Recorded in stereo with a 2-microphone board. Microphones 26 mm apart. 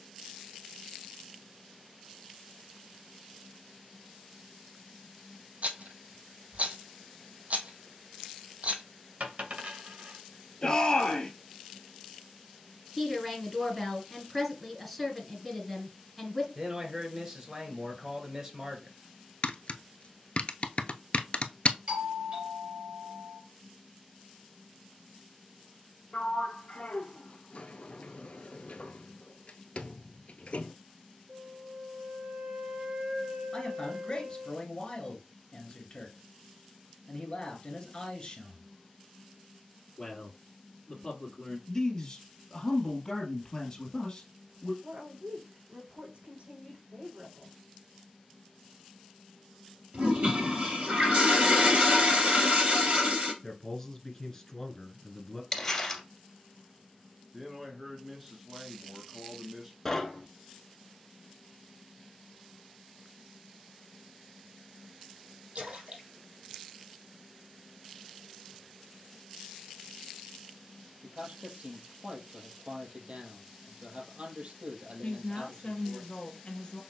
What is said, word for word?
Die! Peter rang the doorbell, and presently a servant admitted them, and with... Then I heard Missus Langmore call to Miss Margaret. I have found grapes growing wild, answered Turk, and he laughed, and his eyes shone. Well, the public learned... These humble garden plants with us were... For a week, reports continued favorable. Their pulses became stronger, and the blood... Then I heard Missus Langmore call to Miss... Lukashka seemed quite to have quieted down, and to have understood Elena's... He's now seven years old, and his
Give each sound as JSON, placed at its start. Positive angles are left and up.
{"t": 5.6, "sound": "a rattle", "side_deg": -70, "distance_m": 0.7}
{"t": 9.2, "sound": "a dropped coin", "side_deg": -60, "distance_m": 2.0}
{"t": 10.6, "sound": "a shout", "side_deg": 25, "distance_m": 1.9}
{"t": 13.0, "sound": "a woman speaking", "side_deg": 0, "distance_m": 1.6}
{"t": 16.6, "sound": "a man speaking", "side_deg": -25, "distance_m": 1.5}
{"t": 19.4, "sound": "tapping", "side_deg": 50, "distance_m": 0.6}
{"t": 21.9, "sound": "a doorbell", "side_deg": -45, "distance_m": 3.0}
{"t": 26.1, "sound": "a sliding door", "side_deg": 55, "distance_m": 0.5}
{"t": 31.3, "sound": "a flute", "side_deg": -50, "distance_m": 2.5}
{"t": 33.5, "sound": "a man speaking", "side_deg": 30, "distance_m": 1.7}
{"t": 40.0, "sound": "a man speaking", "side_deg": 10, "distance_m": 1.7}
{"t": 41.7, "sound": "a man speaking", "side_deg": 10, "distance_m": 2.0}
{"t": 44.8, "sound": "a woman speaking", "side_deg": -60, "distance_m": 4.0}
{"t": 49.9, "sound": "a toilet flushing", "side_deg": -55, "distance_m": 2.5}
{"t": 53.4, "sound": "a man speaking", "side_deg": 15, "distance_m": 1.1}
{"t": 55.5, "sound": "crumpling", "side_deg": 5, "distance_m": 2.0}
{"t": 57.3, "sound": "a man speaking", "side_deg": -10, "distance_m": 1.1}
{"t": 59.9, "sound": "knocking", "side_deg": 10, "distance_m": 0.7}
{"t": 65.5, "sound": "a splash", "side_deg": -65, "distance_m": 4.0}
{"t": 71.0, "sound": "a man speaking", "side_deg": -45, "distance_m": 4.0}
{"t": 75.0, "sound": "a woman speaking", "side_deg": 30, "distance_m": 1.4}